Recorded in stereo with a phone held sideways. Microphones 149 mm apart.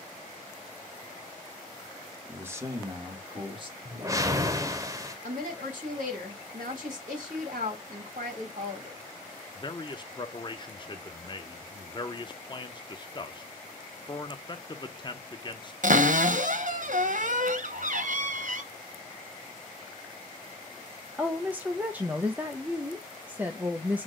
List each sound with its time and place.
2.3 s a man speaking: 10° right (ahead or behind), 1.0 m; by 3.8 s 35° right (ahead or behind), 1.8 m
3.9 s a whoosh: 20° right (ahead or behind), 0.6 m
5.2 s a woman speaking: 60° right (ahead or behind), 2 m
9.6 s a man speaking: 35° left (ahead or behind), 0.7 m
15.8 s a cupboard door: 65° right (ahead or behind), 0.7 m
21.2 s a woman speaking: 10° right (ahead or behind), 0.5 m